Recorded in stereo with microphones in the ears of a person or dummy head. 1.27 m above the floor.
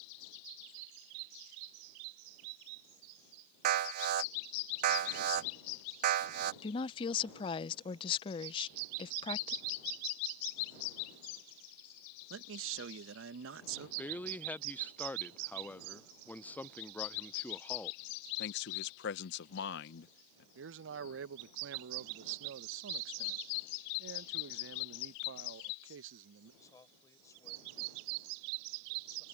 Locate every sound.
3.6 s an alarm: 55° right (ahead or behind)
6.6 s a woman speaking: 25° left (ahead or behind)
12.3 s a man speaking: 75° right (ahead or behind)
14.0 s a man speaking: 10° left (ahead or behind)
18.4 s a man speaking: 65° left (ahead or behind)
20.6 s a man speaking: 75° right (ahead or behind)
26.6 s a man speaking: 15° left (ahead or behind)